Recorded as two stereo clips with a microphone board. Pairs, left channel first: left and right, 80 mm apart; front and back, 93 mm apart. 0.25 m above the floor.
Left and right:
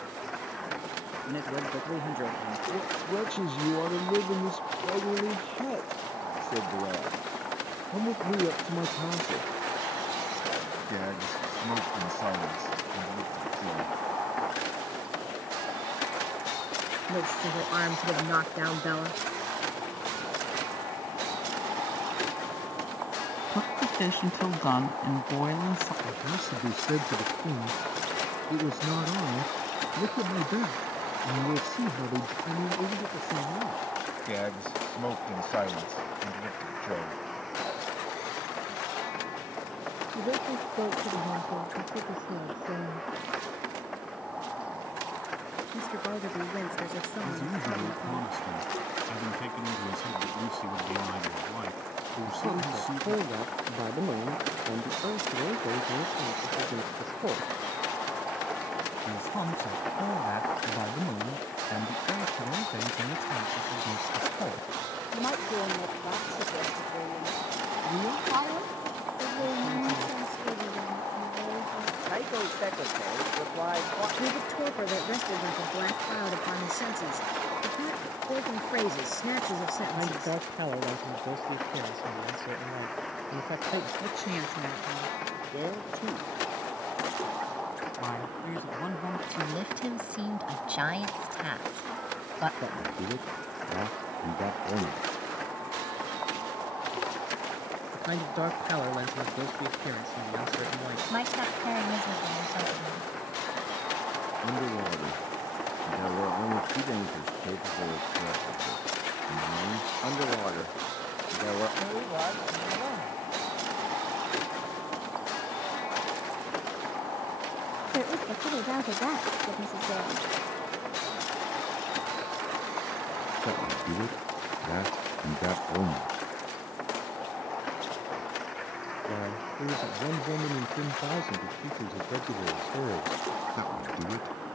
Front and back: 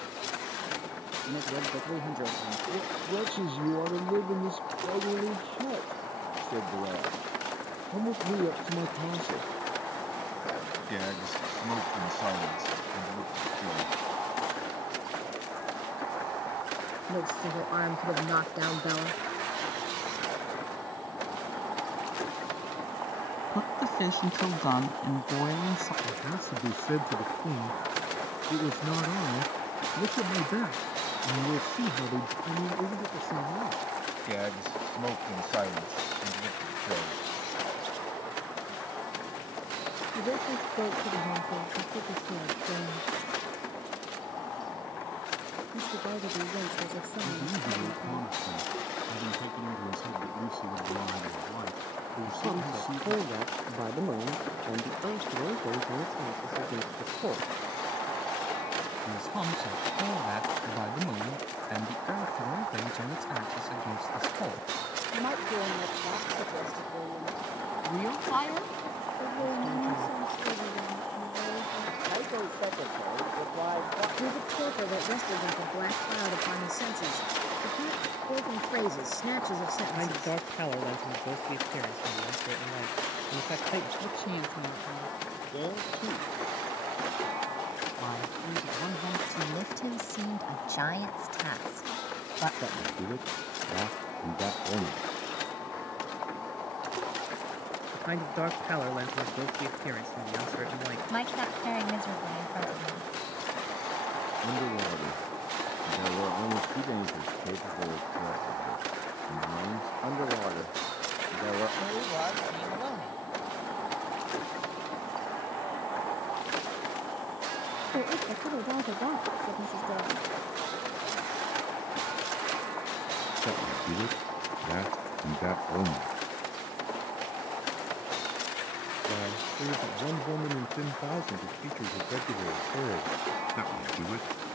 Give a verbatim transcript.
And it's read for three hundred and "What stretches you are to live in this beggarly hut?" said the lad. "Come with me up to my castle." Skaggs smoked in silence and looked pleased. No single arm could have knocked down Bella. Cook the fish until done and boil in salt. Hassebu said to the queen, "It was not I. Look at my back, and you will see how they... I mean, isn't it the same way?" Skaggs smoked in silence and looked at Joe. The victor spoke to the hunter and shook his head, saying, "Mister Bartleby wrote there's a sign." As usual, Palmerston, having taken into his head that Lucy would be Ida's wife, foreseeing his suit... declared that, by the moon, and the earth rotating its axis against this pole. His humps are called that, by the moon, and the earth rotating its axis against the pole. "You might go and look back," suggested William. "Real fire?" The Williamson William in a very high... Tycho's secretary replied, "What?" With a torpor that rested like a black cloud upon his senses. He caught broken phrases, snatches of sentences. A kind of dark pallor lent his ghostly appearance in the uncertain light. In effect, Tycho... "What chance, Malcolm?" "There, too." "Why, there's one hump." To lift him seemed a giant's task, but... "That won't do it. That and that only." A kind of dark pallor lent him a ghostly appearance in the uncertain light. Mike sat staring miserably in front of him. "Underwater, there were only two dangers capable of threatening her. Mine. Underwater, there were..." Who was Bea Maloney? "There is but little doubt of that," said Missus Barrow. "That won't do it. That and that only." "Why, there isn't one woman in ten thousand who features as regular as hers." "That won't do it.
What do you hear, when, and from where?
1.3 s a man speaking: 150° right
2.7 s a man speaking: 170° left
10.9 s a man speaking: 90° right
17.1 s a woman speaking: 150° right
23.5 s a woman speaking: 40° left
26.0 s a man speaking: 60° right
32.5 s a man speaking: 50° left
34.3 s a man speaking: 130° left
40.1 s a woman speaking: 60° right
45.7 s a woman speaking: 170° left
47.2 s a man speaking: straight ahead
52.1 s a man speaking: 130° right
59.0 s a man speaking: 105° left
65.1 s a woman speaking: 140° left
67.9 s a woman speaking: 70° right
69.2 s a woman speaking: 35° right
72.1 s a man speaking: 150° right
74.2 s a woman speaking: 50° left
79.8 s a man speaking: 60° right
84.0 s a woman speaking: straight ahead
85.5 s a man speaking: 30° right
88.0 s a man speaking: 30° left
89.3 s a woman speaking: 25° right
92.6 s a man speaking: 85° right
97.9 s a man speaking: 120° right
101.1 s a woman speaking: 60° right
104.4 s a man speaking: 45° left
110.0 s a man speaking: 140° left
111.8 s a man speaking: 115° right
117.9 s a woman speaking: straight behind
123.5 s a man speaking: 55° left
129.1 s a man speaking: 65° left
133.6 s a man speaking: 70° right